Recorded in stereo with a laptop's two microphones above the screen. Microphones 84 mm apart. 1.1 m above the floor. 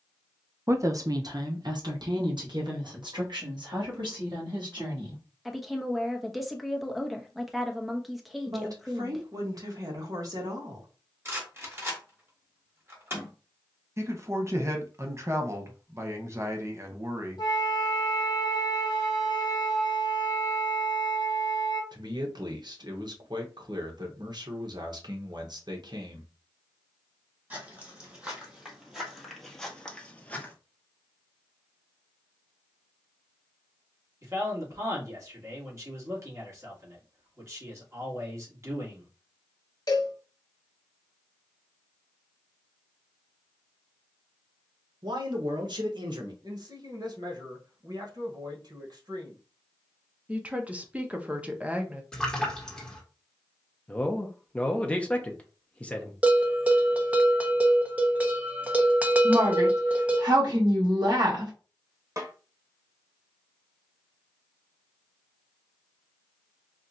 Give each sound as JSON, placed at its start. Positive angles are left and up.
{"t": 0.7, "sound": "a woman speaking", "side_deg": -35, "distance_m": 0.5}
{"t": 5.5, "sound": "a woman speaking", "side_deg": 0, "distance_m": 1.0}
{"t": 8.5, "sound": "a woman speaking", "side_deg": -50, "distance_m": 1.8}
{"t": 11.2, "sound": "a rattle", "side_deg": -30, "distance_m": 1.7}
{"t": 14.0, "sound": "a man speaking", "side_deg": -35, "distance_m": 0.7}
{"t": 17.4, "sound": "a flute", "side_deg": 55, "distance_m": 1.1}
{"t": 21.9, "sound": "a man speaking", "side_deg": -60, "distance_m": 1.0}
{"t": 27.5, "sound": "footsteps", "side_deg": -20, "distance_m": 2.0}
{"t": 34.2, "sound": "a man speaking", "side_deg": -40, "distance_m": 2.0}
{"t": 39.9, "sound": "a cowbell", "side_deg": 50, "distance_m": 1.5}
{"t": 45.0, "sound": "a man speaking", "side_deg": -65, "distance_m": 1.1}
{"t": 46.4, "sound": "a man speaking", "side_deg": -55, "distance_m": 1.1}
{"t": 50.3, "sound": "a woman speaking", "side_deg": -15, "distance_m": 0.8}
{"t": 52.1, "sound": "a splash", "side_deg": 5, "distance_m": 1.3}
{"t": 53.9, "sound": "a man speaking", "side_deg": 15, "distance_m": 0.9}
{"t": 56.2, "sound": "a bell", "side_deg": -15, "distance_m": 0.8}
{"t": 59.2, "sound": "a woman speaking", "side_deg": -55, "distance_m": 1.8}
{"t": 62.2, "sound": "a snare drum", "side_deg": -40, "distance_m": 0.8}